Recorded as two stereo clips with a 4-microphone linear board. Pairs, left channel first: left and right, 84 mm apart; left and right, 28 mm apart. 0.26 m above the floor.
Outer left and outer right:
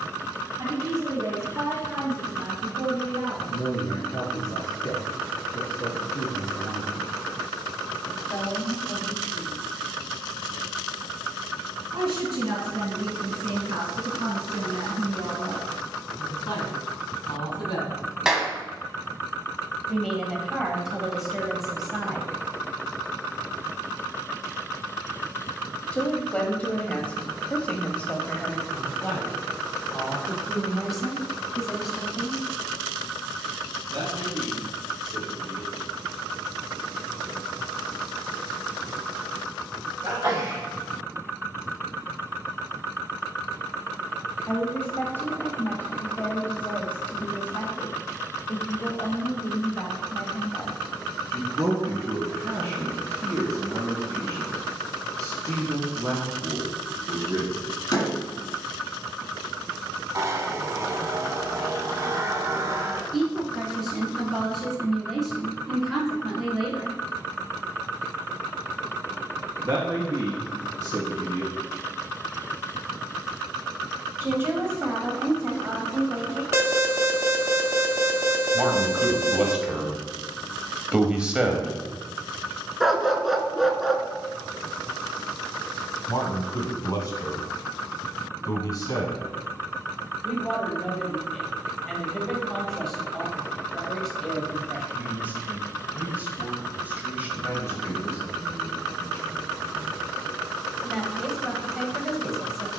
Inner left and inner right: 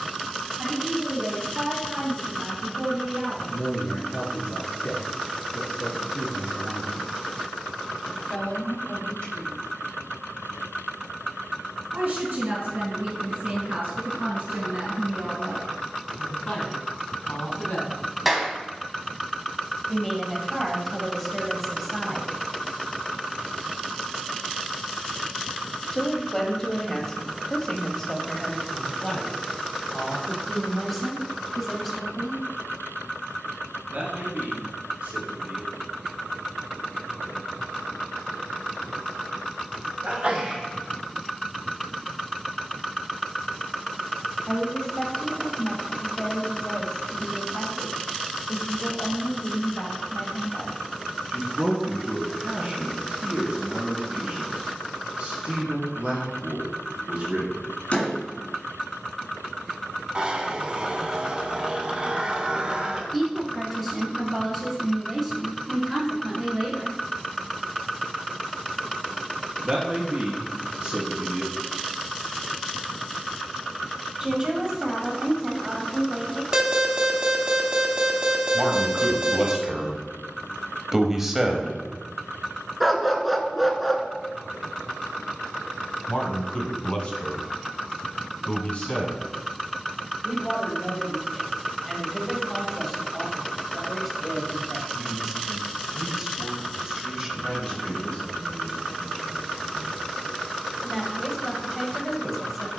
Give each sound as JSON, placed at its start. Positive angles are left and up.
{"t": 0.6, "sound": "a woman speaking", "side_deg": -45, "distance_m": 1.3}
{"t": 3.5, "sound": "a man speaking", "side_deg": 45, "distance_m": 3.0}
{"t": 8.1, "sound": "a woman speaking", "side_deg": 35, "distance_m": 1.1}
{"t": 11.9, "sound": "a woman speaking", "side_deg": -65, "distance_m": 2.5}
{"t": 16.2, "sound": "a man speaking", "side_deg": 55, "distance_m": 2.5}
{"t": 18.2, "sound": "a clap", "side_deg": -5, "distance_m": 1.3}
{"t": 19.9, "sound": "a woman speaking", "side_deg": -5, "distance_m": 1.1}
{"t": 25.9, "sound": "a woman speaking", "side_deg": 15, "distance_m": 0.9}
{"t": 28.7, "sound": "a man speaking", "side_deg": 20, "distance_m": 1.6}
{"t": 30.5, "sound": "a woman speaking", "side_deg": 0, "distance_m": 1.7}
{"t": 33.9, "sound": "a man speaking", "side_deg": -60, "distance_m": 2.5}
{"t": 40.0, "sound": "a sneeze", "side_deg": -30, "distance_m": 1.9}
{"t": 44.5, "sound": "a woman speaking", "side_deg": 25, "distance_m": 1.0}
{"t": 51.3, "sound": "a man speaking", "side_deg": -40, "distance_m": 2.5}
{"t": 57.9, "sound": "a door slam", "side_deg": 45, "distance_m": 1.8}
{"t": 60.1, "sound": "a zipper", "side_deg": -35, "distance_m": 0.8}
{"t": 63.1, "sound": "a woman speaking", "side_deg": 0, "distance_m": 2.5}
{"t": 69.6, "sound": "a man speaking", "side_deg": -40, "distance_m": 2.5}
{"t": 74.2, "sound": "a woman speaking", "side_deg": -25, "distance_m": 1.5}
{"t": 76.5, "sound": "an alarm", "side_deg": -30, "distance_m": 1.1}
{"t": 78.5, "sound": "a man speaking", "side_deg": -10, "distance_m": 0.9}
{"t": 82.8, "sound": "a dog barking", "side_deg": 0, "distance_m": 0.8}
{"t": 86.1, "sound": "a man speaking", "side_deg": 45, "distance_m": 1.9}
{"t": 90.2, "sound": "a man speaking", "side_deg": 5, "distance_m": 1.5}
{"t": 95.0, "sound": "a man speaking", "side_deg": -20, "distance_m": 1.1}
{"t": 97.3, "sound": "a man speaking", "side_deg": 30, "distance_m": 1.9}
{"t": 100.8, "sound": "a woman speaking", "side_deg": -5, "distance_m": 1.0}